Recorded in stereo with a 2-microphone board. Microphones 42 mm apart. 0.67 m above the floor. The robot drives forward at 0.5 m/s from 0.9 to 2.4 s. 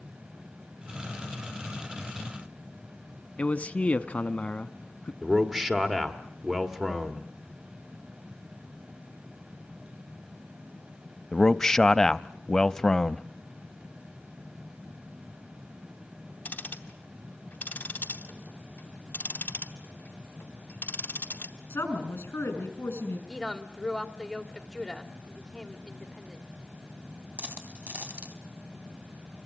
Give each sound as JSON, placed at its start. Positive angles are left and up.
{"t": 3.4, "sound": "a man speaking", "side_deg": 35, "distance_m": 0.9}
{"t": 5.2, "sound": "a man speaking", "side_deg": -10, "distance_m": 1.6}
{"t": 11.3, "sound": "a man speaking", "side_deg": 15, "distance_m": 0.6}
{"t": 16.4, "sound": "ticking", "side_deg": 45, "distance_m": 2.0}
{"t": 21.7, "sound": "a woman speaking", "side_deg": 60, "distance_m": 6.5}
{"t": 23.3, "sound": "a woman speaking", "side_deg": 0, "distance_m": 2.5}
{"t": 27.4, "sound": "a dropped coin", "side_deg": -45, "distance_m": 2.5}